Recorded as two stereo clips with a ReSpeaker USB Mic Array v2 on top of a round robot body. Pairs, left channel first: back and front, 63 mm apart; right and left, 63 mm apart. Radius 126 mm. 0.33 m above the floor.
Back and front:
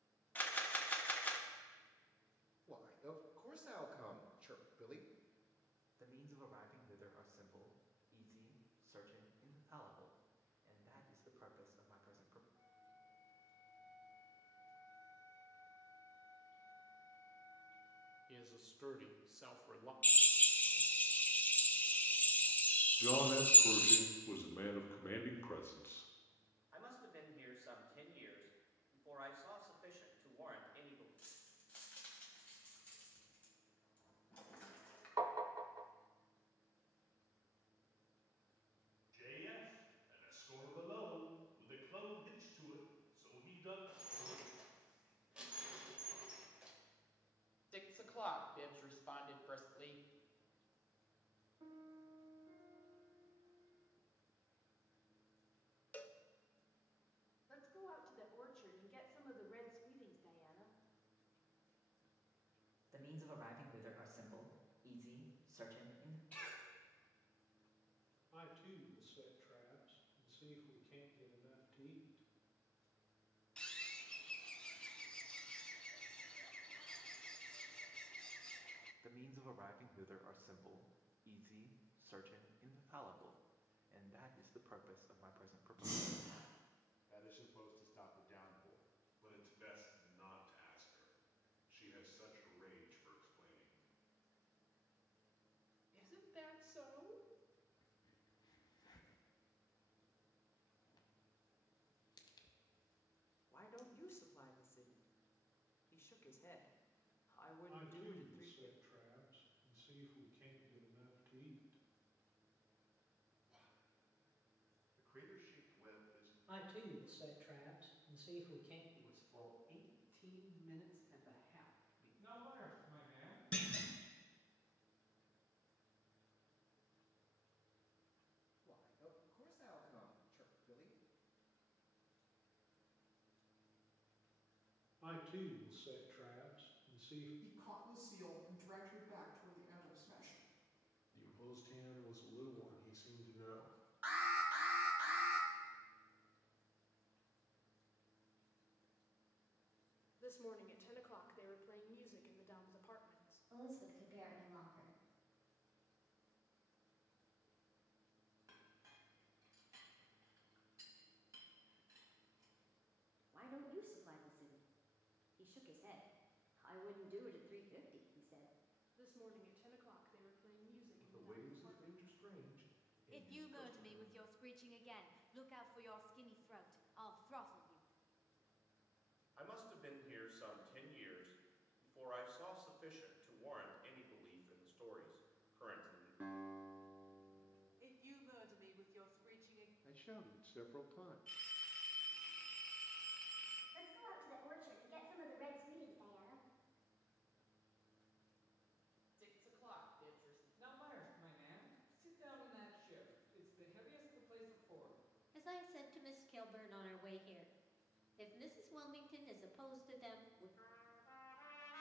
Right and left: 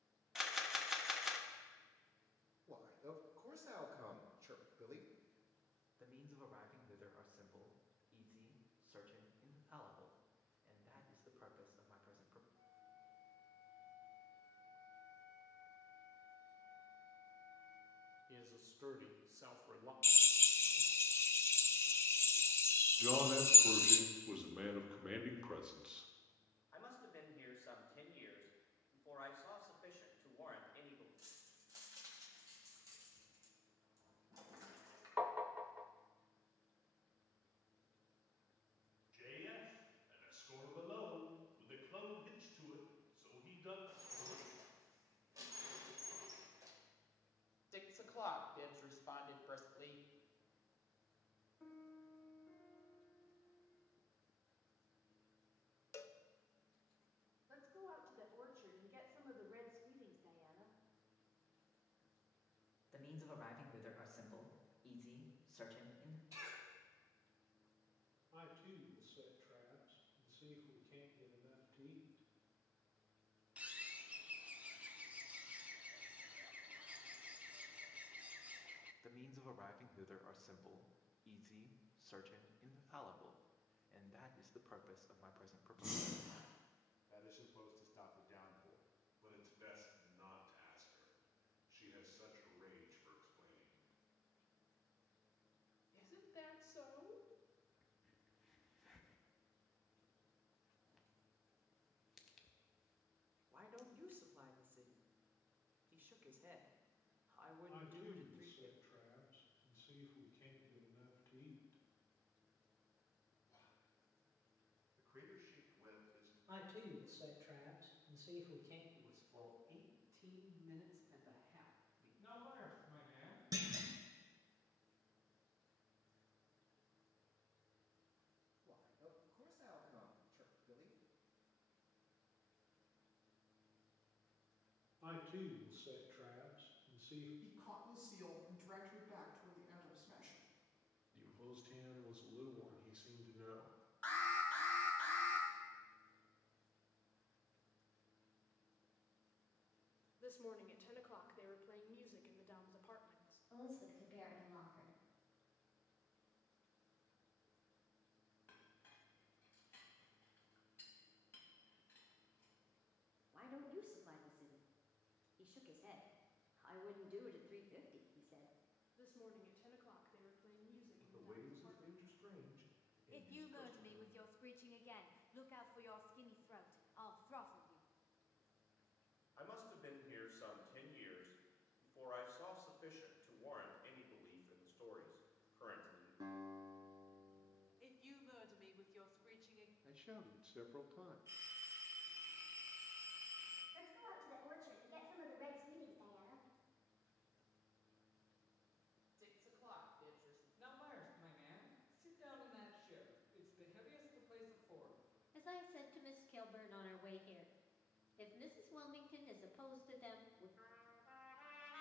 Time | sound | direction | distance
0.3 | a camera shutter | 165° left | 1.2 m
2.7 | a man speaking | 70° left | 1.5 m
6.0 | a man speaking | 30° left | 1.6 m
12.6 | a flute | 75° left | 3 m
18.3 | a man speaking | 80° left | 1.5 m
20.0 | a drill | 125° right | 0.6 m
23.0 | a man speaking | 155° left | 1.2 m
26.7 | a man speaking | 45° right | 1.8 m
31.2 | keys jangling | 110° left | 1.9 m
35.2 | tapping | 25° left | 0.6 m
39.1 | a man speaking | 20° left | 2.5 m
43.9 | dishes clattering | 70° left | 1.5 m
47.7 | a woman speaking | 120° right | 1.2 m
51.6 | a piano | 5° right | 1.2 m
55.9 | a cowbell | 120° right | 0.7 m
57.5 | a woman speaking | 105° left | 1.9 m
62.9 | a man speaking | 10° right | 2.0 m
66.3 | a cough | 115° left | 3.5 m
68.3 | a man speaking | 85° left | 3 m
73.6 | a bird | 120° left | 0.6 m
79.0 | a man speaking | 5° right | 1.0 m
85.8 | breathing | 10° left | 3.5 m
87.1 | a man speaking | 125° right | 1.3 m
89.2 | a man speaking | 60° left | 4 m
95.9 | a woman speaking | 60° right | 2 m
97.8 | a crack | 175° left | 0.7 m
103.5 | a woman speaking | 140° left | 1.3 m
107.7 | a man speaking | 45° right | 2.5 m
113.5 | whispering | 75° right | 2 m
115.0 | a man speaking | 50° left | 2.5 m
116.5 | a man speaking | 65° left | 2.5 m
118.9 | a man speaking | 60° left | 3 m
122.2 | a man speaking | 5° left | 3 m
123.5 | a clunk | 110° left | 1.2 m
128.7 | a man speaking | 100° left | 3.5 m
135.0 | a man speaking | 65° left | 1.7 m
137.4 | a woman speaking | 15° left | 3 m
141.1 | a man speaking | 155° left | 3.5 m
144.0 | an alarm | 35° right | 2 m
150.2 | a woman speaking | 140° right | 1.2 m
153.5 | a woman speaking | 15° right | 4 m
158.5 | a clink | 35° right | 1.8 m
163.3 | a woman speaking | 35° left | 1.2 m
169.0 | a woman speaking | 50° right | 1.4 m
171.0 | a man speaking | 55° left | 2.5 m
173.1 | a woman speaking | 100° right | 1.0 m
179.4 | a man speaking | 75° right | 1.8 m
186.2 | a guitar | 65° left | 1.1 m
187.8 | a woman speaking | straight ahead | 1.4 m
189.8 | a man speaking | 145° left | 0.9 m
191.3 | a phone ringing | 100° left | 1.1 m
193.7 | a woman speaking | 65° left | 3 m
199.2 | a woman speaking | 60° left | 2.5 m
200.6 | a man speaking | 5° left | 3 m
205.3 | a woman speaking | 90° right | 1.4 m
210.6 | a trumpet | 155° left | 2 m